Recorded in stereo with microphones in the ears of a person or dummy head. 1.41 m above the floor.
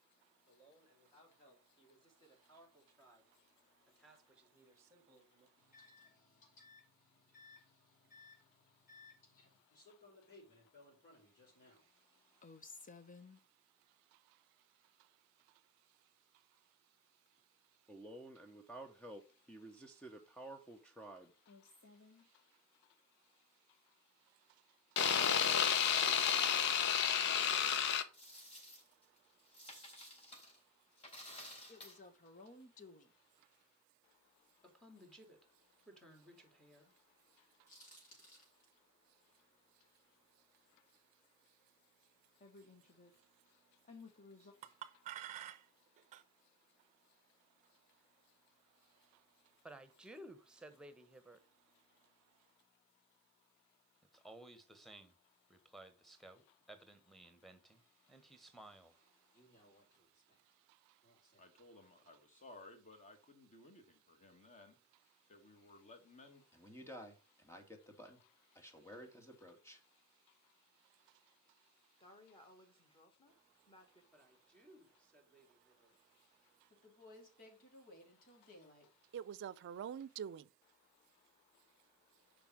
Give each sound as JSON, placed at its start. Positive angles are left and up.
{"t": 0.5, "sound": "a man speaking", "side_deg": 35, "distance_m": 4.5}
{"t": 5.6, "sound": "a microwave", "side_deg": 45, "distance_m": 3.5}
{"t": 9.7, "sound": "a man speaking", "side_deg": 45, "distance_m": 4.5}
{"t": 12.4, "sound": "a woman speaking", "side_deg": 45, "distance_m": 0.7}
{"t": 17.9, "sound": "a man speaking", "side_deg": 0, "distance_m": 0.9}
{"t": 21.4, "sound": "a woman speaking", "side_deg": 70, "distance_m": 1.3}
{"t": 25.0, "sound": "sawing", "side_deg": 60, "distance_m": 0.8}
{"t": 28.1, "sound": "a dropped coin", "side_deg": 30, "distance_m": 3.5}
{"t": 31.7, "sound": "a woman speaking", "side_deg": 40, "distance_m": 1.4}
{"t": 34.6, "sound": "a woman speaking", "side_deg": 0, "distance_m": 2.5}
{"t": 37.7, "sound": "a crack", "side_deg": 40, "distance_m": 3.5}
{"t": 42.4, "sound": "a woman speaking", "side_deg": 40, "distance_m": 1.1}
{"t": 44.6, "sound": "a clink", "side_deg": -35, "distance_m": 0.6}
{"t": 49.6, "sound": "a woman speaking", "side_deg": 0, "distance_m": 1.0}
{"t": 54.0, "sound": "a man speaking", "side_deg": 5, "distance_m": 1.2}
{"t": 59.3, "sound": "a man speaking", "side_deg": 25, "distance_m": 4.0}
{"t": 61.4, "sound": "a man speaking", "side_deg": 45, "distance_m": 1.6}
{"t": 66.5, "sound": "a man speaking", "side_deg": 10, "distance_m": 1.8}
{"t": 72.0, "sound": "a woman speaking", "side_deg": 30, "distance_m": 2.0}
{"t": 74.1, "sound": "a woman speaking", "side_deg": 5, "distance_m": 2.5}
{"t": 76.7, "sound": "a woman speaking", "side_deg": 45, "distance_m": 3.5}
{"t": 79.1, "sound": "a woman speaking", "side_deg": -65, "distance_m": 0.5}